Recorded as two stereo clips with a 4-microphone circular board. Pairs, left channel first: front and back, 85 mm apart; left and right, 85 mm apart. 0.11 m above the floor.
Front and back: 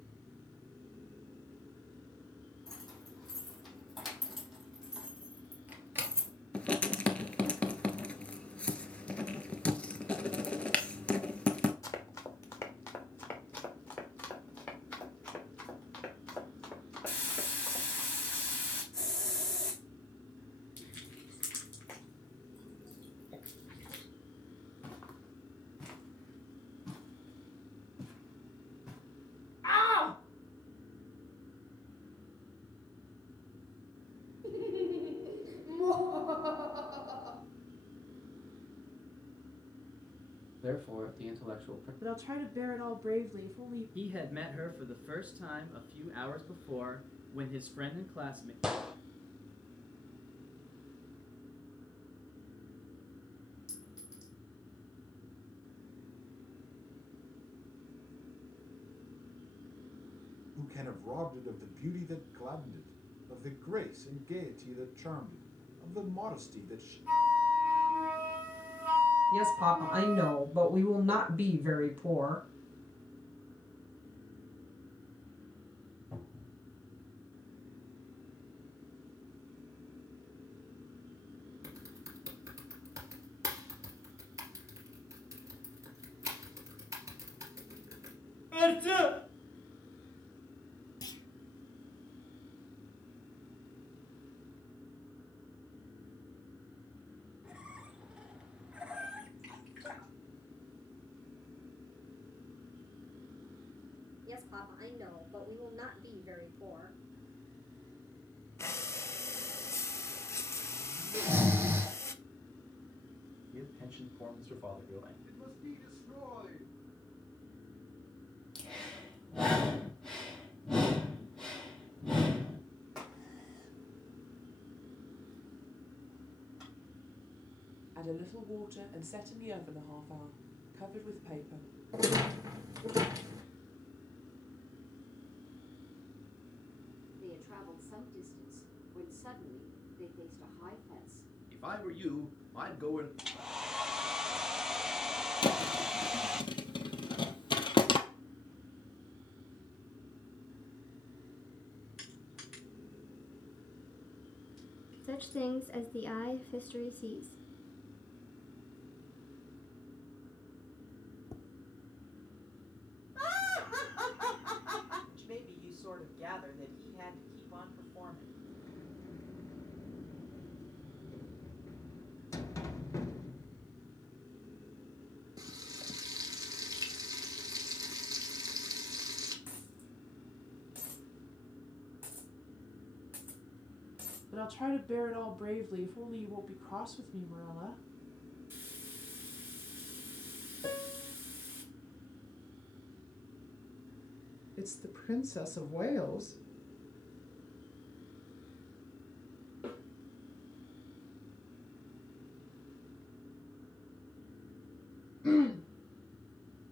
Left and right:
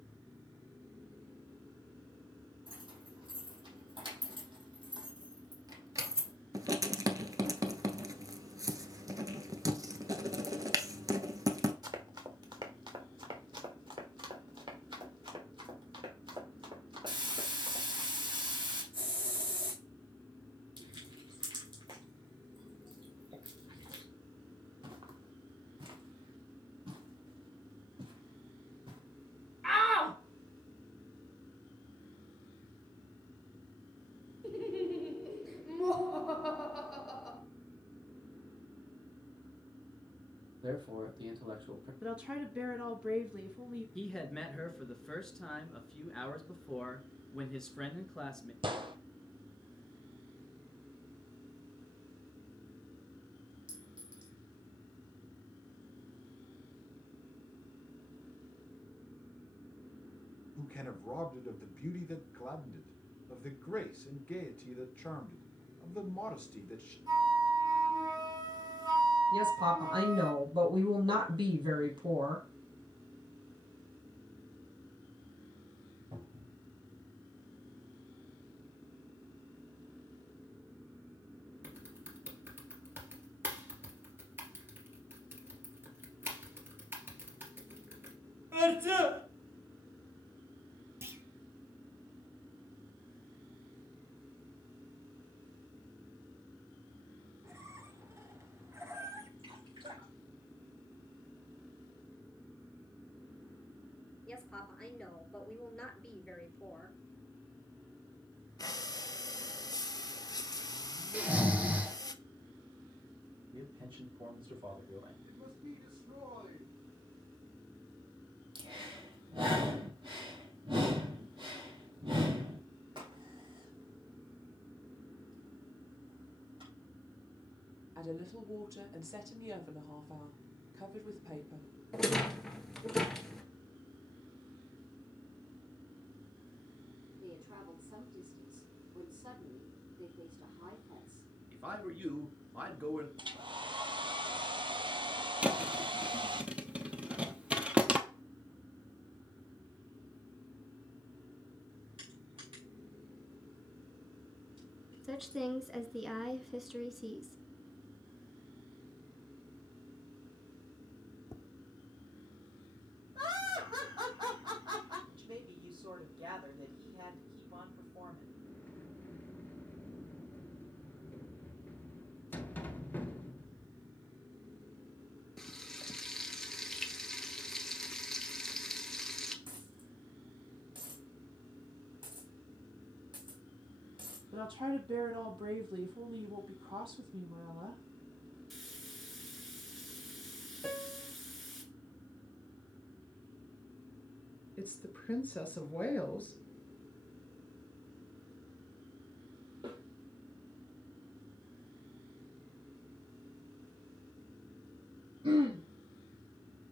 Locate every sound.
2.7 s keys jangling: 85° right, 4.5 m; by 6.3 s 140° right, 1.5 m
6.5 s writing: 70° right, 0.8 m
11.8 s running footsteps: 50° right, 1.6 m; by 18.1 s 80° right, 5 m
17.1 s frying: 70° right, 5.5 m
18.9 s a hiss: 85° right, 3.5 m
20.8 s crushing: 70° right, 3 m
24.8 s footsteps: 70° right, 2.5 m; by 29.0 s 95° right, 5 m
29.6 s a shout: straight ahead, 1.5 m
34.4 s laughter: 175° right, 2.5 m
40.6 s a man speaking: 100° right, 3.5 m
42.0 s a woman speaking: 160° right, 2.0 m
44.0 s a man speaking: 160° left, 1.4 m
48.6 s a gunshot: 95° right, 0.8 m
53.7 s a clink: 100° right, 3.5 m
60.6 s a man speaking: 160° left, 2.0 m
67.1 s a flute: 110° right, 2.5 m
69.3 s a woman speaking: 110° right, 3.5 m
76.1 s a cupboard door: 100° right, 4.5 m
81.6 s typing on a keyboard: 145° right, 2 m
88.5 s a scream: 60° right, 1.4 m
91.0 s a clunk: 30° right, 0.9 m
97.4 s a squeak: 110° right, 1.2 m
99.4 s dripping: 95° right, 4.5 m
104.3 s a woman speaking: 170° left, 2.5 m
108.6 s breathing: 55° left, 0.5 m
111.1 s snoring: 150° right, 0.9 m
113.5 s a man speaking: 95° right, 5.5 m
115.2 s a man speaking: 95° right, 3.5 m
118.5 s breathing: 80° right, 2.5 m
123.0 s a crack: 95° right, 5 m
128.0 s a woman speaking: 130° right, 2 m
131.9 s a rattle: 175° left, 1.3 m
137.2 s a woman speaking: 70° right, 5 m
141.5 s a man speaking: 60° right, 1.6 m
143.2 s a hair dryer: 95° right, 0.5 m
145.4 s a thud: 15° right, 0.8 m
152.0 s crushing: 90° right, 4.5 m
155.0 s a woman speaking: 10° right, 1.1 m
161.3 s tapping: 45° left, 0.7 m
163.2 s laughter: 70° right, 4 m
165.1 s a man speaking: 100° right, 4 m
168.4 s a sliding door: 30° left, 0.9 m
175.4 s frying: 175° left, 1.0 m
179.5 s a dropped coin: 110° right, 3.5 m
184.3 s a woman speaking: 90° right, 3 m
188.5 s frying: straight behind, 1.6 m
190.6 s a piano: 10° left, 0.8 m
194.6 s a woman speaking: 30° left, 1.4 m
199.6 s a snare drum: 110° right, 3.5 m
205.2 s throat clearing: 80° right, 2.5 m